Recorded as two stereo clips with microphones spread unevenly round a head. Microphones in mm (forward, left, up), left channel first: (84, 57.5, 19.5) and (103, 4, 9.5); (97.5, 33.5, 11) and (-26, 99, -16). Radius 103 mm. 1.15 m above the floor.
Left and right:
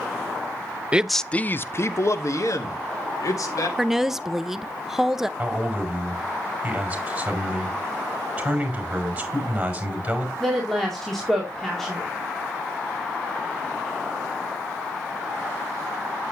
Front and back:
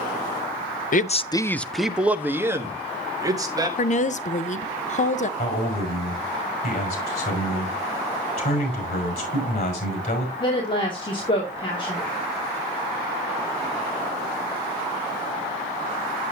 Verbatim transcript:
It's these people of the inn. It's that... Her nosebleed. Hold up. How old are you? He asked suddenly, turning to her and scrutinizing the delicate... Then at last he spoke passionately.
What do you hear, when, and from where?
0.9 s a man speaking: straight ahead, 0.5 m; by 3.7 s 90° left, 2.5 m
3.8 s a woman speaking: 5° left, 0.6 m
5.4 s a man speaking: 5° left, 5.5 m
10.4 s a woman speaking: 25° left, 2.5 m